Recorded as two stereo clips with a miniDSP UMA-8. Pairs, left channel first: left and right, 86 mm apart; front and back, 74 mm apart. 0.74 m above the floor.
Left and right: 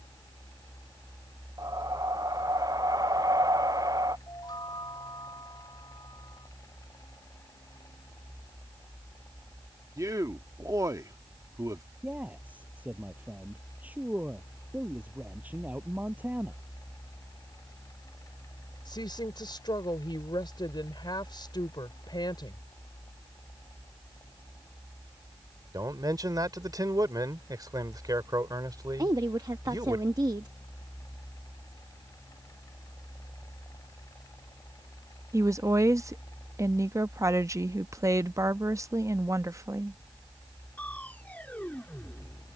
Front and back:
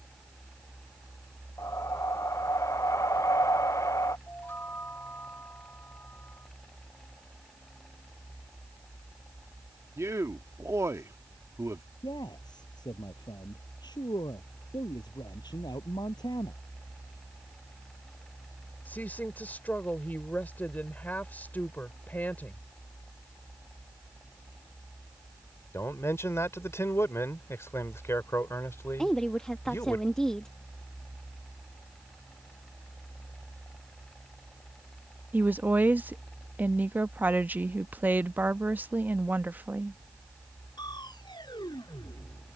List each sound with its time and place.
1.6 s breathing: 45° right
4.3 s a chime: 60° left
10.0 s a man speaking: 135° right
12.0 s a man speaking: 20° right
18.9 s a woman speaking: 65° left
25.7 s a man speaking: 50° right
29.0 s a woman speaking: 80° right
35.3 s a woman speaking: 125° right
40.8 s crushing: 15° left